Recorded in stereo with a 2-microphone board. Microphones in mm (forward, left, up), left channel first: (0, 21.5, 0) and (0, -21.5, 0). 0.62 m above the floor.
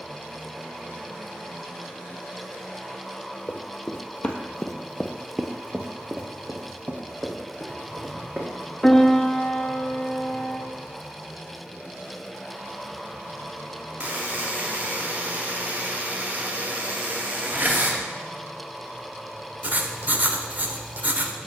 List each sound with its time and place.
3.5 s running footsteps: 25° left (ahead or behind), 1.1 m; by 8.7 s 35° right (ahead or behind), 2.5 m
8.8 s a piano: 15° left (ahead or behind), 0.5 m
14.0 s a buzzer: 40° right (ahead or behind), 0.9 m
19.6 s writing: 40° right (ahead or behind), 0.5 m